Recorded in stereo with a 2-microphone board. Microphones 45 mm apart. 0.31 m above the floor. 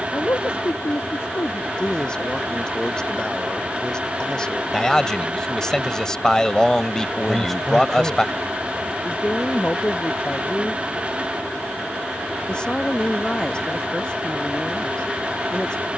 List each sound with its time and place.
0.1 s a man speaking: 60° left (ahead or behind)
1.8 s a man speaking: 20° left (ahead or behind)
4.7 s a man speaking: 15° left (ahead or behind)
7.2 s a man speaking: 5° left (ahead or behind)
9.0 s a woman speaking: 30° left (ahead or behind)
12.5 s a woman speaking: 20° left (ahead or behind)